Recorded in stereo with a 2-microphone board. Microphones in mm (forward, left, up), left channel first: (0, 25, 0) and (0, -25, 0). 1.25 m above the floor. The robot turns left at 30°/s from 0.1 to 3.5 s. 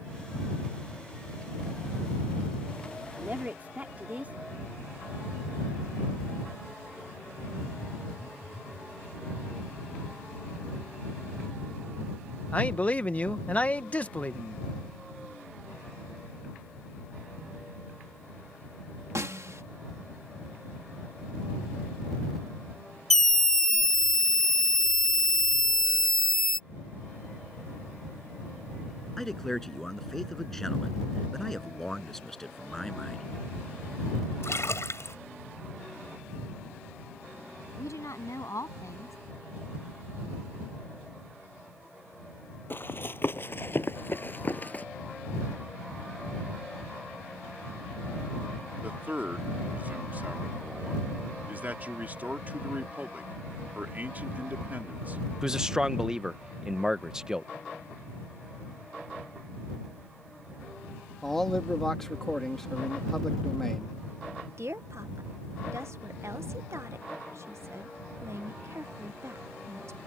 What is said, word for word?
I never expected it. I ain't believing you, and I ain't disbelieving you. I declare to you on the faith of a gentleman that I have long dismissed it from my mind. You do not know all things. The third, resumed Savonarola, is that you restore to the Republic her ancient independence. He was a strong believer in Margaret's guilt. All LibriVox recordings are in the public domain. Dear Papa, just where Elsie got it, she said, laying carefully back in its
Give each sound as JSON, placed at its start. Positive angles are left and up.
{"t": 3.2, "sound": "a woman speaking", "side_deg": -40}
{"t": 8.2, "sound": "a phone buzzing", "side_deg": 65}
{"t": 12.5, "sound": "a man speaking", "side_deg": 30}
{"t": 19.1, "sound": "a snare drum", "side_deg": -75}
{"t": 23.1, "sound": "a scream", "side_deg": 10}
{"t": 29.2, "sound": "a man speaking", "side_deg": 10}
{"t": 34.4, "sound": "a splash", "side_deg": 65}
{"t": 37.8, "sound": "a woman speaking", "side_deg": 80}
{"t": 42.7, "sound": "running footsteps", "side_deg": 45}
{"t": 48.8, "sound": "a man speaking", "side_deg": -35}
{"t": 55.4, "sound": "a man speaking", "side_deg": -15}
{"t": 61.2, "sound": "a man speaking", "side_deg": 10}
{"t": 64.6, "sound": "a woman speaking", "side_deg": -65}